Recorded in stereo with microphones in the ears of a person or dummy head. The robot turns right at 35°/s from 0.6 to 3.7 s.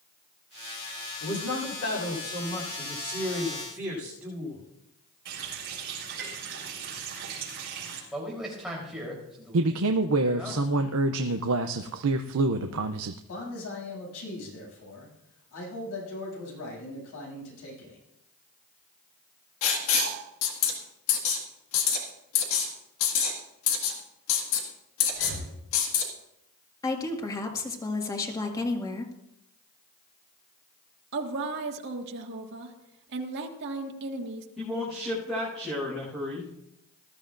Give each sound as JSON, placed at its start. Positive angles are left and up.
{"t": 1.2, "sound": "a man speaking", "azimuth_deg": 105, "distance_m": 8.0}
{"t": 5.2, "sound": "a running tap", "side_deg": -60, "distance_m": 4.0}
{"t": 8.1, "sound": "a man speaking", "side_deg": -5, "distance_m": 3.5}
{"t": 9.5, "sound": "a man speaking", "side_deg": -75, "distance_m": 0.5}
{"t": 13.3, "sound": "a man speaking", "side_deg": 80, "distance_m": 7.5}
{"t": 19.6, "sound": "writing", "side_deg": 85, "distance_m": 2.0}
{"t": 25.1, "sound": "breathing", "side_deg": 70, "distance_m": 7.5}
{"t": 26.8, "sound": "a woman speaking", "side_deg": 20, "distance_m": 1.7}
{"t": 31.1, "sound": "a woman speaking", "side_deg": -70, "distance_m": 1.7}
{"t": 34.6, "sound": "a man speaking", "side_deg": 0, "distance_m": 9.0}